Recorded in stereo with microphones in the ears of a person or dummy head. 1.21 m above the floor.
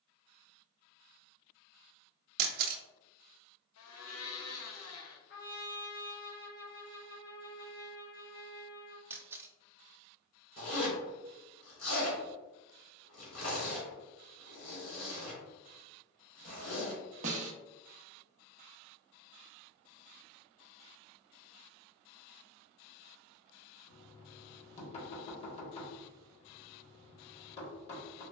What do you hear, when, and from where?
2.4 s a camera shutter: 50° right (ahead or behind), 0.6 m
3.8 s a blender: 75° left (ahead or behind), 0.6 m
5.3 s a trumpet: 50° left (ahead or behind), 0.7 m
9.1 s a camera shutter: 10° right (ahead or behind), 0.5 m
10.6 s a zipper: 80° left, 1.7 m
17.2 s a snare drum: 35° right (ahead or behind), 0.5 m
23.9 s knocking: 40° left (ahead or behind), 1.3 m